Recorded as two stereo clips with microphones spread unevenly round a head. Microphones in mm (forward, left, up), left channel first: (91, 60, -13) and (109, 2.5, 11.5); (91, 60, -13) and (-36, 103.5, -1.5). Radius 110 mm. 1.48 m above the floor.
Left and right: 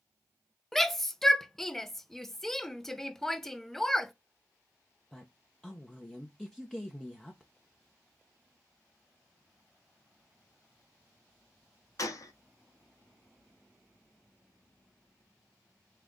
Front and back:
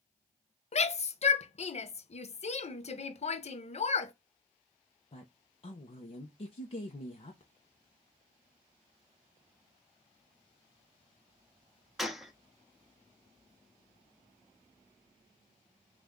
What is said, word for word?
Mister Penis, you seem to be pointing north. But, oh, William, if you gave me up...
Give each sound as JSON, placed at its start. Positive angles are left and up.
{"t": 0.7, "sound": "a shout", "azimuth_deg": 20, "distance_m": 0.8}
{"t": 5.1, "sound": "a woman speaking", "azimuth_deg": 30, "distance_m": 1.0}
{"t": 12.0, "sound": "a gunshot", "azimuth_deg": 80, "distance_m": 1.1}